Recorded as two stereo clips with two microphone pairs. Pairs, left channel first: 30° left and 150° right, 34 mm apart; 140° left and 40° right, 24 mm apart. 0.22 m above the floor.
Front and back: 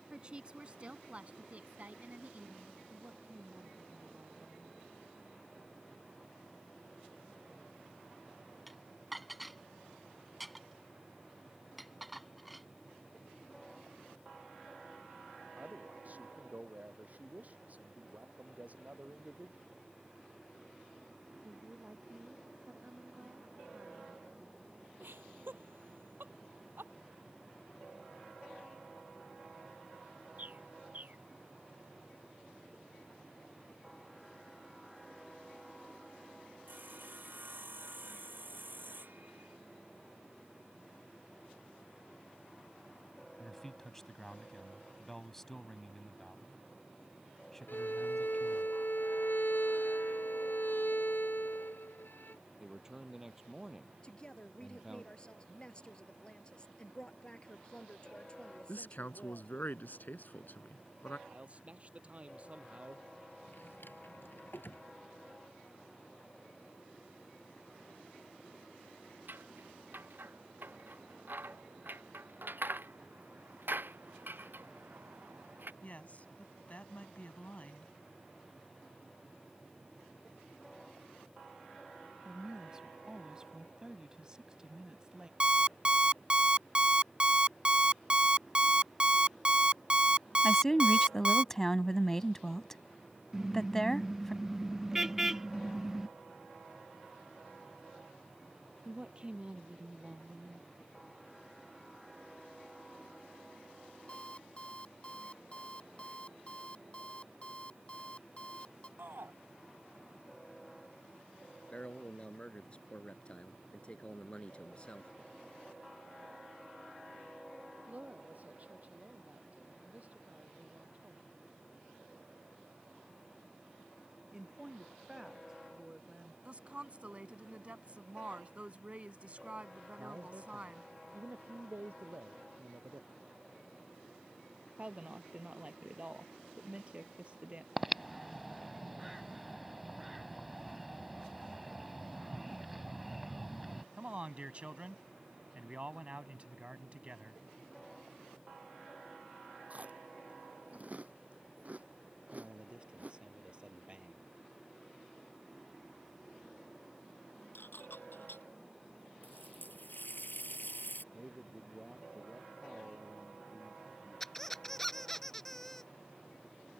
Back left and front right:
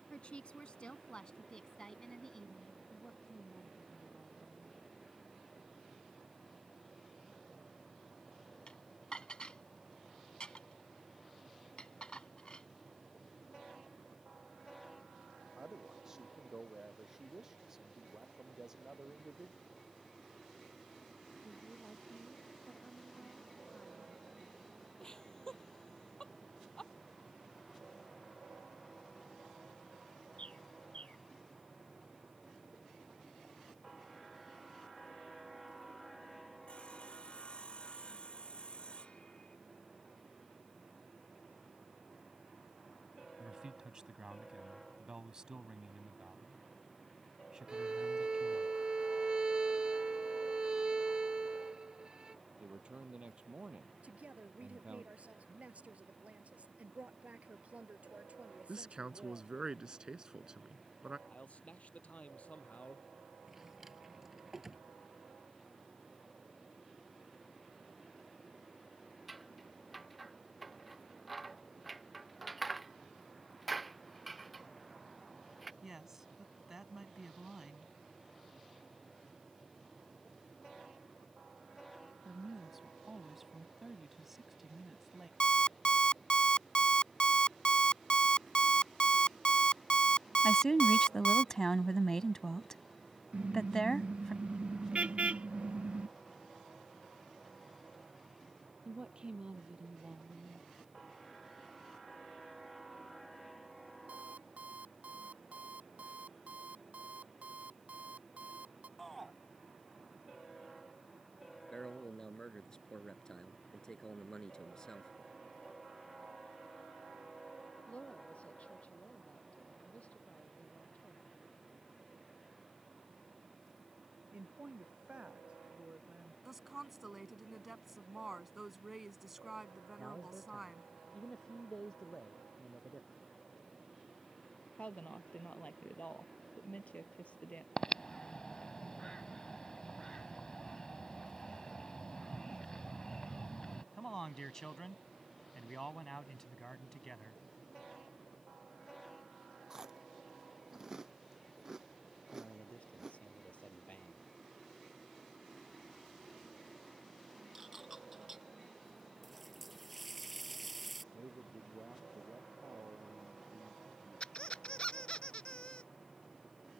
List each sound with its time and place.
0.1 s a woman speaking: 155° left; by 2.8 s 150° right
2.9 s a woman speaking: 155° right
8.7 s dishes clattering: 120° left
15.6 s a man speaking: 105° right
21.4 s a woman speaking: 175° left
25.0 s laughter: 160° right
30.4 s a bird: 170° left
36.7 s sawing: 175° right
43.4 s a man speaking: 40° right
47.7 s a violin: 15° left
52.6 s a man speaking: 75° right
54.0 s a woman speaking: 35° right
58.7 s a man speaking: 15° left
61.3 s a man speaking: 155° left
63.5 s a drawer: 40° left
69.3 s scissors: 130° right
75.8 s a woman speaking: 25° left
82.2 s a woman speaking: 110° right
85.4 s an alarm clock: 160° left
90.4 s a woman speaking: 100° left
93.3 s a car horn: 70° right
98.8 s a woman speaking: 90° right
104.1 s an alarm clock: 30° right
109.0 s a shout: 135° right
111.7 s a man speaking: 85° left
117.9 s a woman speaking: 165° left
124.3 s a woman speaking: 75° right
126.5 s a woman speaking: 115° right
130.0 s a man speaking: 155° right
134.8 s a woman speaking: 155° left
137.8 s breathing: 130° left
143.9 s a man speaking: 170° right
149.7 s chewing: 105° right
152.3 s a man speaking: 150° left
157.6 s dishes clattering: 35° left
159.2 s a running tap: 55° left
161.1 s a man speaking: 80° right
164.2 s a squeak: 110° left